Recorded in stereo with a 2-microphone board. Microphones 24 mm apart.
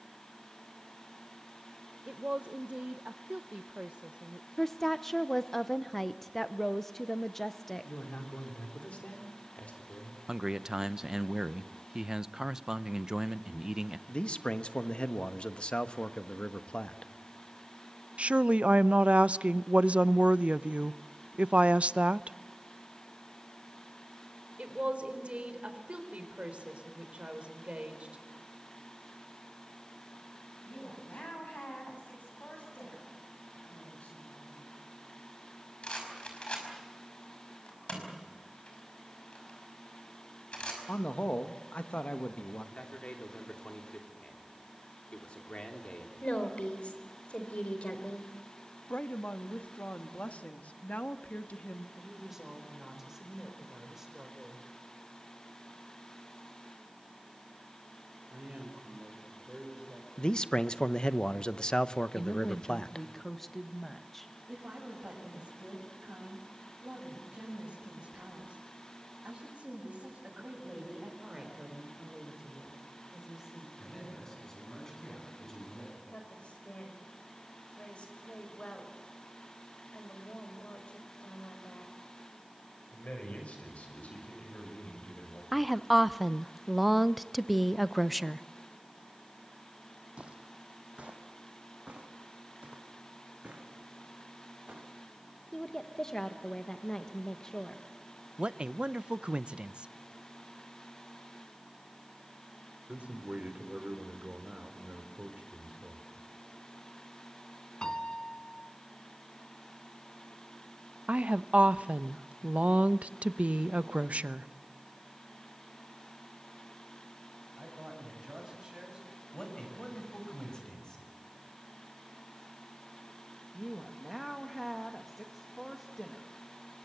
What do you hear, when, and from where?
2.1 s a woman speaking: 70° right (ahead or behind), 0.8 m
4.6 s a woman speaking: 15° left (ahead or behind), 0.7 m
7.8 s a man speaking: 70° left (ahead or behind), 4 m
10.3 s a man speaking: 25° right (ahead or behind), 0.8 m
14.1 s a man speaking: 55° left (ahead or behind), 1.0 m
18.2 s a woman speaking: 65° right (ahead or behind), 0.5 m
24.6 s a woman speaking: 65° right (ahead or behind), 4 m
30.6 s a woman speaking: 80° left, 8 m
35.8 s a rattle: 50° left (ahead or behind), 5.5 m
40.9 s a man speaking: 70° left (ahead or behind), 1.4 m
42.8 s a man speaking: 50° left (ahead or behind), 3 m
46.2 s a woman speaking: 60° left (ahead or behind), 3.5 m
48.9 s a woman speaking: 80° left, 1.4 m
52.0 s a woman speaking: 15° right (ahead or behind), 4.5 m
58.3 s a man speaking: 45° right (ahead or behind), 5 m
60.2 s a man speaking: 40° left (ahead or behind), 0.8 m
62.1 s a woman speaking: 10° left (ahead or behind), 1.4 m
64.5 s a woman speaking: 60° right (ahead or behind), 7 m
71.2 s a woman speaking: 25° right (ahead or behind), 4.5 m
73.8 s a man speaking: 20° left (ahead or behind), 10 m
75.9 s a woman speaking: 50° left (ahead or behind), 5.5 m
82.9 s a man speaking: 70° left (ahead or behind), 6.5 m
85.5 s a woman speaking: 5° right (ahead or behind), 0.7 m
90.2 s footsteps: 50° right (ahead or behind), 2.5 m; by 95.4 s 70° right (ahead or behind), 5.5 m
95.5 s a woman speaking: 30° left (ahead or behind), 1.4 m
98.4 s a man speaking: 50° right (ahead or behind), 0.6 m
102.9 s a man speaking: 80° right, 4 m
107.8 s a piano: 40° left (ahead or behind), 1.5 m
111.1 s a woman speaking: 75° right (ahead or behind), 0.8 m
117.6 s a man speaking: 35° right (ahead or behind), 7 m
119.3 s a man speaking: 30° left (ahead or behind), 5.5 m
123.5 s a woman speaking: centre (ahead or behind), 1.7 m